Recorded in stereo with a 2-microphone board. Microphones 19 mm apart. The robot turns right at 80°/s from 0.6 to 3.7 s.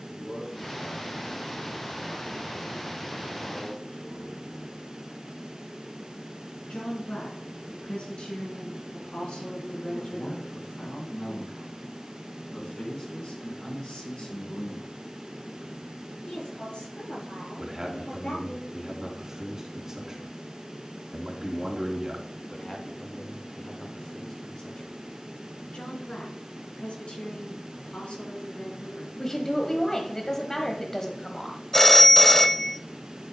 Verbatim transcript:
John Black, Presbyterian apostle of the Brethren. Profound number of faceless and unceasing bloom. He is called Spermophile. What had become him, he had not the faintest conception. And might be wondering yet. What had become him, he had not the faintest conception. John Black, Presbyterian apostle of the Red River. We can do what we like, and it doesn't matter if it doesn't come off.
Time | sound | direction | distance
0.1 | a man speaking | 10° right (ahead or behind) | 3.5 m
6.7 | a woman speaking | 60° left (ahead or behind) | 3 m
9.9 | a man speaking | 55° left (ahead or behind) | 3 m
16.3 | a woman speaking | 75° left (ahead or behind) | 6 m
17.6 | a man speaking | 20° right (ahead or behind) | 3 m
22.5 | a man speaking | 40° left (ahead or behind) | 2.5 m
25.7 | a woman speaking | 60° left (ahead or behind) | 3 m
29.2 | a woman speaking | 25° left (ahead or behind) | 1.1 m
31.7 | a phone ringing | 15° left (ahead or behind) | 0.5 m